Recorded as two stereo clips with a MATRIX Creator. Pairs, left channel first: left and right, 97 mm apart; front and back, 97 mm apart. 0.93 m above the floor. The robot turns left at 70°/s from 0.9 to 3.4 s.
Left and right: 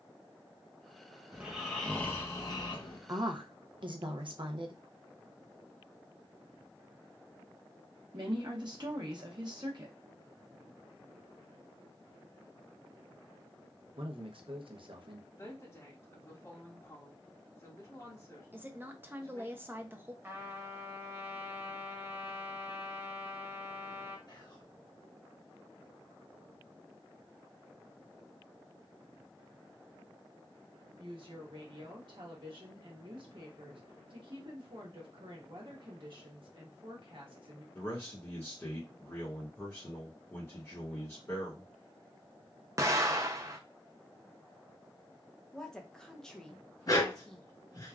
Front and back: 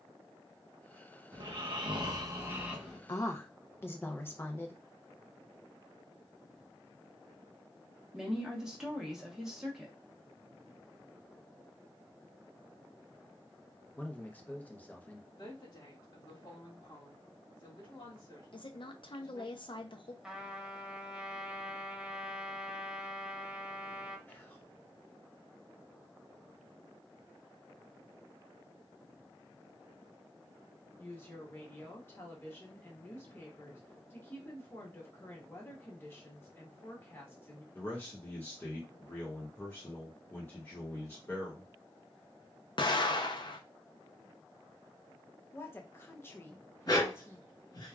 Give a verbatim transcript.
Ah, Isabel responded. Many are the stories of his circuit. One of them exposed himself in both the decks of the following poem. So little uncertain. Is it not time to lay aside the whole... Use your radio, television, and newspapers to keep informed of current weather conditions and forecasts. In the rest of the estate, real and personal, went to Julius Barrow. What a country, thought he.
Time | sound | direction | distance
1.3 | snoring | 155° right | 0.8 m
3.1 | a woman speaking | 40° right | 0.5 m
8.1 | a woman speaking | 95° right | 1.0 m
14.0 | a man speaking | 70° right | 0.7 m
15.3 | a woman speaking | 35° left | 1.5 m
18.5 | a woman speaking | 25° right | 0.6 m
20.2 | a trumpet | 105° right | 0.7 m
24.3 | whispering | 70° left | 1.2 m
31.0 | a woman speaking | 65° right | 1.2 m
37.8 | a man speaking | 50° left | 1.0 m
42.8 | an explosion | 35° right | 0.5 m
45.5 | a woman speaking | 15° left | 0.6 m
46.9 | a dog barking | 45° left | 1.9 m